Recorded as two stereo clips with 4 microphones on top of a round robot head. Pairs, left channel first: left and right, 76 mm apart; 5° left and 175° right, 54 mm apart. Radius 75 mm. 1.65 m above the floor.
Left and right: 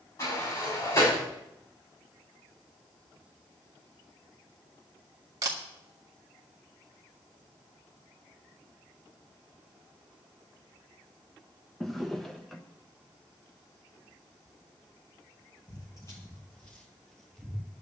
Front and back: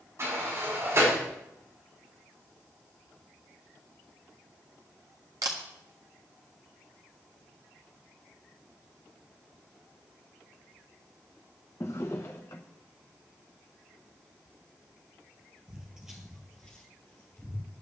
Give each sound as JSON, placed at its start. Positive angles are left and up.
{"t": 0.2, "sound": "a sliding door", "azimuth_deg": 150, "distance_m": 8.5}
{"t": 5.4, "sound": "a camera shutter", "azimuth_deg": -140, "distance_m": 1.5}
{"t": 11.8, "sound": "a drawer", "azimuth_deg": 5, "distance_m": 0.8}
{"t": 15.7, "sound": "footsteps", "azimuth_deg": 120, "distance_m": 1.8}